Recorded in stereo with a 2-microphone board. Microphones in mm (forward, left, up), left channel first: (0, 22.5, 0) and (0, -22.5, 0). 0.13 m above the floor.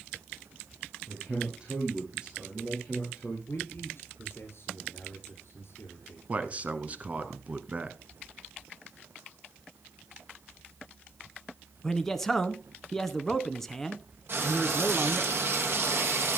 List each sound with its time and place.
1.1 s a man speaking: 20° right (ahead or behind), 7.5 m
3.5 s a man speaking: 55° left (ahead or behind), 8.5 m
6.3 s a man speaking: 25° right (ahead or behind), 1.3 m
11.8 s a man speaking: 10° left (ahead or behind), 1.1 m
14.3 s frying: 50° right (ahead or behind), 3 m